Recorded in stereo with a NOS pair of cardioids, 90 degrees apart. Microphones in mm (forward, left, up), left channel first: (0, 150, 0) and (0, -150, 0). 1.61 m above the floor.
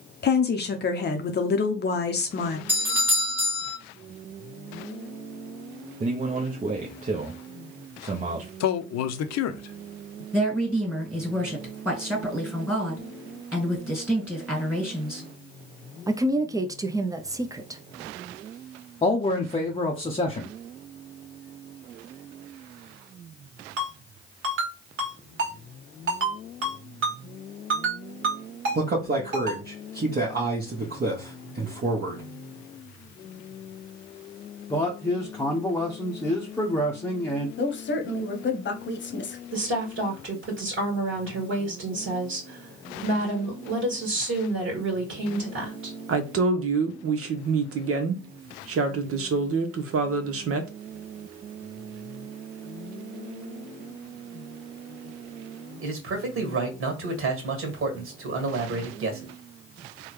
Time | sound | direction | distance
0.2 | a woman speaking | 40° left | 0.6 m
2.7 | a doorbell | 5° right | 1.5 m
6.0 | a man speaking | 25° right | 0.7 m
8.6 | a man speaking | 65° left | 0.6 m
10.3 | a woman speaking | straight ahead | 1.9 m
16.1 | a woman speaking | 15° right | 0.5 m
19.0 | a man speaking | 20° left | 0.7 m
23.8 | a ringtone | 50° right | 1.7 m
28.8 | a man speaking | 35° right | 1.2 m
34.7 | a man speaking | 10° left | 0.8 m
37.6 | a woman speaking | 40° left | 0.9 m
39.5 | a woman speaking | 50° right | 1.7 m
46.1 | a woman speaking | 55° right | 0.9 m
55.8 | a man speaking | 50° right | 1.7 m